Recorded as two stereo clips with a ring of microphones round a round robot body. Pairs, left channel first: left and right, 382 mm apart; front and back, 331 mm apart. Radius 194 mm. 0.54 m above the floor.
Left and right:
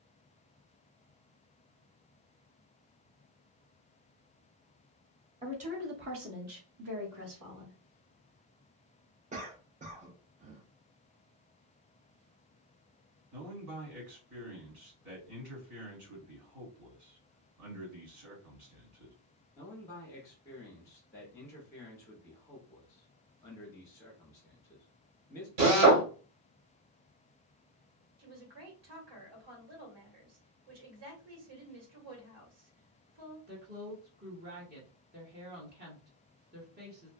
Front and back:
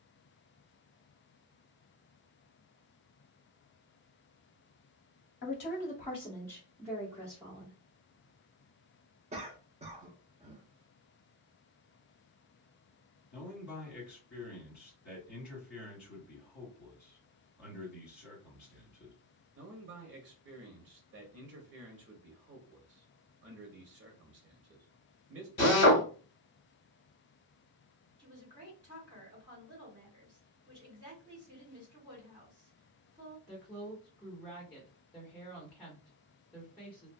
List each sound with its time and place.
5.4 s a woman speaking: 20° right, 1.0 m; by 7.8 s 110° right, 1.5 m
9.3 s a cough: 135° right, 0.6 m
13.3 s a man speaking: 55° right, 2 m
19.6 s a man speaking: 170° left, 0.8 m
25.6 s a drill: 60° right, 1.7 m
28.2 s a woman speaking: 110° right, 1.8 m
33.5 s a woman speaking: 80° right, 1.3 m